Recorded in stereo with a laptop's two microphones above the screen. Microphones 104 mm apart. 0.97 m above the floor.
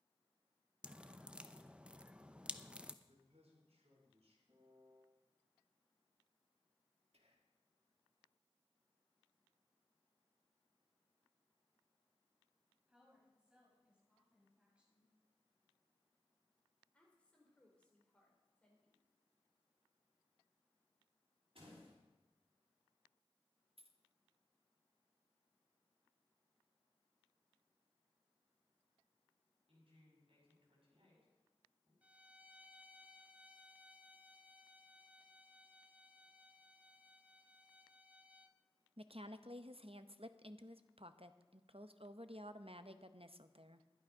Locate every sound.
0.8 s dripping: 10° right (ahead or behind), 0.6 m
3.0 s a man speaking: 80° right, 3.5 m
4.5 s a piano: 45° right (ahead or behind), 7 m
7.1 s whispering: 80° right, 1.8 m
12.9 s a woman speaking: 10° right (ahead or behind), 6 m
16.9 s a woman speaking: 10° left (ahead or behind), 4.5 m
21.6 s a door slam: 60° right (ahead or behind), 5.5 m
23.8 s keys jangling: 70° right (ahead or behind), 0.9 m
29.7 s a woman speaking: 60° right (ahead or behind), 6.5 m
32.0 s a violin: 15° right (ahead or behind), 0.8 m
39.0 s a woman speaking: 65° right (ahead or behind), 0.7 m